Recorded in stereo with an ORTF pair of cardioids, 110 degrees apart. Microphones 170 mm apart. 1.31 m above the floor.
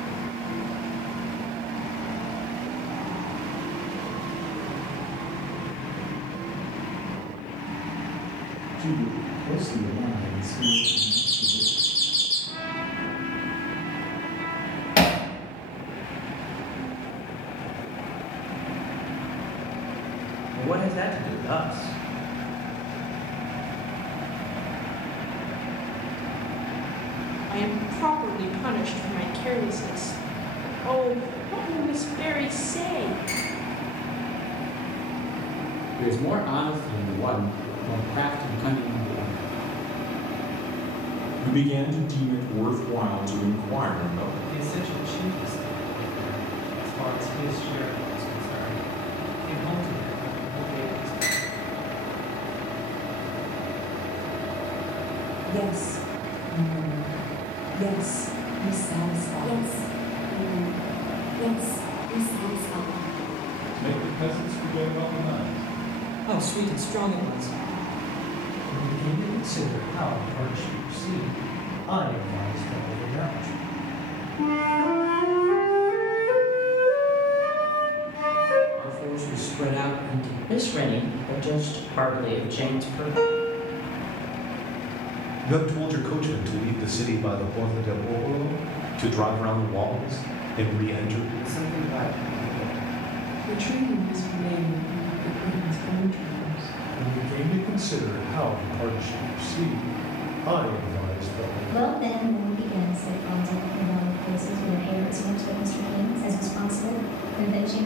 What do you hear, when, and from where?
8.8 s a man speaking: 65° left, 0.9 m
10.6 s a doorbell: 15° left, 0.9 m
12.5 s a trumpet: 55° left, 0.7 m
15.0 s hammering: 60° left, 0.7 m
20.6 s a man speaking: 15° left, 0.8 m
27.5 s a woman speaking: 5° left, 0.6 m
33.3 s a clink: 15° left, 1.0 m
36.0 s a man speaking: 35° left, 0.7 m
41.4 s a man speaking: 20° left, 0.8 m
44.5 s a man speaking: 35° left, 1.0 m
51.2 s a clink: 65° left, 0.8 m
55.5 s a woman speaking: 20° left, 0.9 m
59.4 s a woman speaking: 25° left, 0.7 m
63.7 s a man speaking: 65° left, 0.5 m
66.3 s a man speaking: 65° right, 0.5 m
68.7 s a man speaking: 20° left, 1.0 m
74.4 s a flute: 65° left, 0.9 m
78.8 s a man speaking: 15° left, 0.8 m
80.5 s a woman speaking: 60° left, 0.8 m
83.2 s a piano: 20° left, 0.9 m
85.5 s a man speaking: 5° left, 0.7 m
91.4 s a man speaking: 10° left, 0.8 m
93.5 s a woman speaking: 30° left, 0.7 m
97.0 s a man speaking: 20° right, 0.6 m
101.7 s a woman speaking: 45° left, 0.9 m